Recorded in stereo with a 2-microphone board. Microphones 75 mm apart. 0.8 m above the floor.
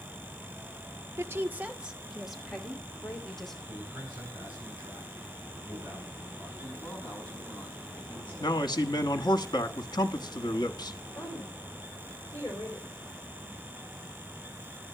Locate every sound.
1.2 s a woman speaking: 40° right (ahead or behind), 0.8 m; by 3.5 s 5° left (ahead or behind), 3 m
3.6 s a man speaking: 20° right (ahead or behind), 9 m
6.6 s a man speaking: 20° left (ahead or behind), 5.5 m
8.4 s a man speaking: 70° left (ahead or behind), 1.3 m
11.2 s a woman speaking: 35° left (ahead or behind), 3.5 m